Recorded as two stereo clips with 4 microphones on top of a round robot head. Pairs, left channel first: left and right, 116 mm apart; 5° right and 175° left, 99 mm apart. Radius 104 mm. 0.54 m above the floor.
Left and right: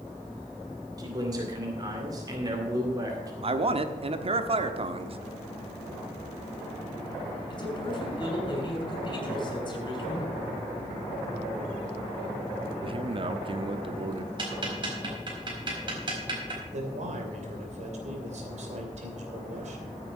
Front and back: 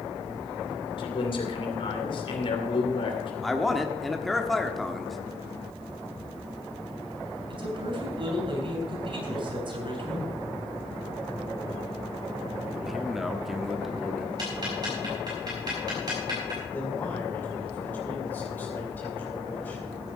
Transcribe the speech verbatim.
Tieflings are cunning eyes, and they're blue black. I want it in a pair of fire tongs. It's a perfect little lady in cathedral, said Sir Richmond. Him now, Gimlet the Blue. Then why, Richmond, eventually, with some slight tinge of blush?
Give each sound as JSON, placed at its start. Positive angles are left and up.
{"t": 1.0, "sound": "a man speaking", "azimuth_deg": -35, "distance_m": 2.5}
{"t": 3.4, "sound": "a man speaking", "azimuth_deg": -95, "distance_m": 1.2}
{"t": 7.5, "sound": "a man speaking", "azimuth_deg": 140, "distance_m": 6.5}
{"t": 12.8, "sound": "a man speaking", "azimuth_deg": -100, "distance_m": 0.9}
{"t": 14.4, "sound": "ticking", "azimuth_deg": -135, "distance_m": 4.5}
{"t": 16.7, "sound": "a man speaking", "azimuth_deg": -80, "distance_m": 3.0}